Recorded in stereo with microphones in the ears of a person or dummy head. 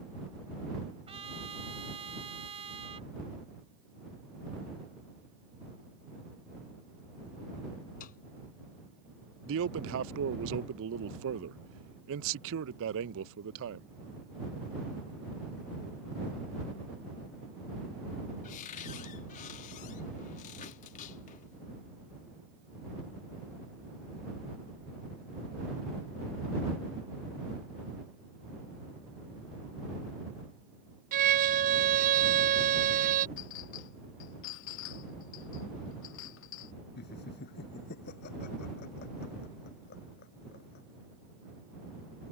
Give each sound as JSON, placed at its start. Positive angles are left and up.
{"t": 1.1, "sound": "a trumpet", "side_deg": -25}
{"t": 8.0, "sound": "an alarm clock", "side_deg": 45}
{"t": 9.4, "sound": "a man speaking", "side_deg": -80}
{"t": 18.4, "sound": "a cupboard door", "side_deg": 40}
{"t": 31.1, "sound": "a violin", "side_deg": -50}
{"t": 33.4, "sound": "a clink", "side_deg": 70}
{"t": 37.0, "sound": "laughter", "side_deg": 55}